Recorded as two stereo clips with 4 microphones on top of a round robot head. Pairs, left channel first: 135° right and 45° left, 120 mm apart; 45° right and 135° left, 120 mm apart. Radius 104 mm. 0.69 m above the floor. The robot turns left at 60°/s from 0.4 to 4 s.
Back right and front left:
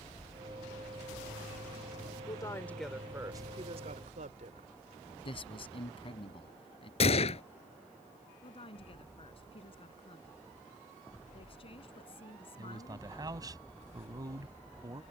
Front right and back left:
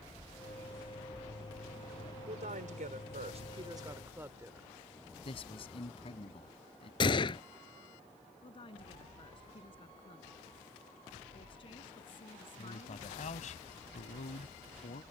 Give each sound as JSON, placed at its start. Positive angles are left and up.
{"t": 2.3, "sound": "a woman speaking", "azimuth_deg": 170}
{"t": 5.2, "sound": "a man speaking", "azimuth_deg": -90}
{"t": 7.0, "sound": "a gunshot", "azimuth_deg": -100}
{"t": 8.4, "sound": "a woman speaking", "azimuth_deg": -95}
{"t": 12.6, "sound": "a man speaking", "azimuth_deg": -20}